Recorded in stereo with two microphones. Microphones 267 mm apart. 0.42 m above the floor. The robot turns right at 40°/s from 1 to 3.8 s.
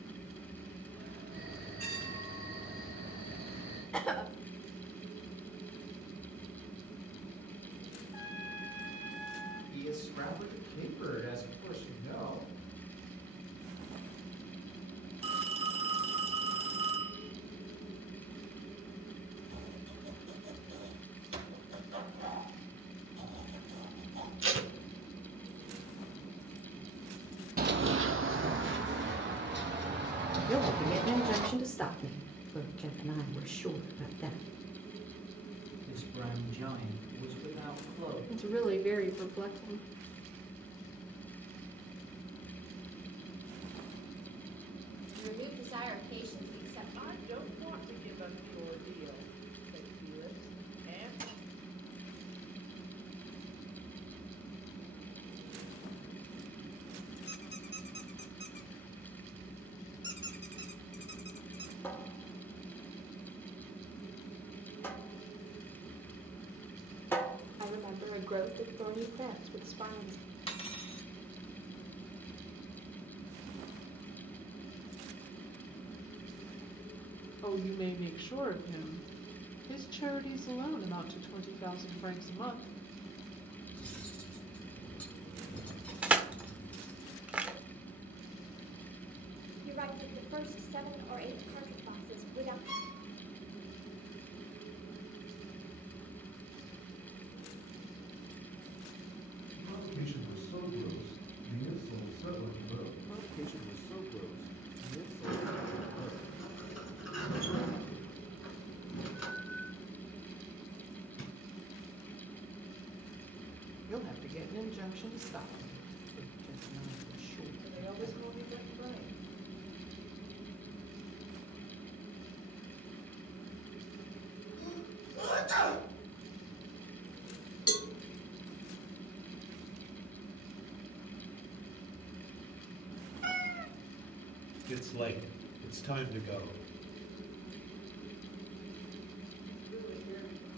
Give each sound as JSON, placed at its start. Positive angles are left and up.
{"t": 1.3, "sound": "a bell", "azimuth_deg": -10, "distance_m": 4.5}
{"t": 3.9, "sound": "a cough", "side_deg": 5, "distance_m": 0.9}
{"t": 8.1, "sound": "a trumpet", "side_deg": 15, "distance_m": 1.1}
{"t": 9.7, "sound": "a man speaking", "side_deg": 70, "distance_m": 4.0}
{"t": 15.2, "sound": "a phone ringing", "side_deg": -20, "distance_m": 0.8}
{"t": 19.5, "sound": "chopping", "side_deg": -50, "distance_m": 2.5}
{"t": 24.4, "sound": "tape being pulled", "side_deg": -50, "distance_m": 0.7}
{"t": 27.6, "sound": "running footsteps", "side_deg": -35, "distance_m": 0.5}
{"t": 30.5, "sound": "a woman speaking", "side_deg": 5, "distance_m": 0.8}
{"t": 35.9, "sound": "a man speaking", "side_deg": -15, "distance_m": 3.0}
{"t": 38.3, "sound": "a woman speaking", "side_deg": 0, "distance_m": 1.1}
{"t": 45.1, "sound": "a woman speaking", "side_deg": -20, "distance_m": 2.0}
{"t": 47.0, "sound": "a woman speaking", "side_deg": -30, "distance_m": 1.3}
{"t": 51.2, "sound": "a dropped coin", "side_deg": -30, "distance_m": 1.0}
{"t": 57.3, "sound": "a squeak", "side_deg": 40, "distance_m": 0.6}
{"t": 61.8, "sound": "a cupboard door", "side_deg": 10, "distance_m": 0.9}
{"t": 67.6, "sound": "a woman speaking", "side_deg": -20, "distance_m": 1.0}
{"t": 70.5, "sound": "cutlery clinking", "side_deg": 20, "distance_m": 1.0}
{"t": 77.4, "sound": "a woman speaking", "side_deg": 15, "distance_m": 0.8}
{"t": 83.7, "sound": "cutlery clinking", "side_deg": 5, "distance_m": 2.5}
{"t": 86.0, "sound": "crushing", "side_deg": -5, "distance_m": 0.7}
{"t": 89.7, "sound": "a woman speaking", "side_deg": -35, "distance_m": 1.0}
{"t": 92.7, "sound": "a violin", "side_deg": 70, "distance_m": 2.5}
{"t": 99.6, "sound": "a man speaking", "side_deg": 65, "distance_m": 3.5}
{"t": 103.0, "sound": "a man speaking", "side_deg": 10, "distance_m": 0.8}
{"t": 105.2, "sound": "a sliding door", "side_deg": 65, "distance_m": 1.0}
{"t": 111.2, "sound": "a drawer", "side_deg": 50, "distance_m": 1.2}
{"t": 113.9, "sound": "a woman speaking", "side_deg": -5, "distance_m": 1.3}
{"t": 117.6, "sound": "a woman speaking", "side_deg": -35, "distance_m": 1.8}
{"t": 124.6, "sound": "a sneeze", "side_deg": 60, "distance_m": 3.0}
{"t": 127.7, "sound": "a cowbell", "side_deg": 60, "distance_m": 0.6}
{"t": 133.2, "sound": "a cat meowing", "side_deg": -40, "distance_m": 0.7}
{"t": 134.7, "sound": "a man speaking", "side_deg": 35, "distance_m": 1.6}
{"t": 139.5, "sound": "a woman speaking", "side_deg": 60, "distance_m": 4.5}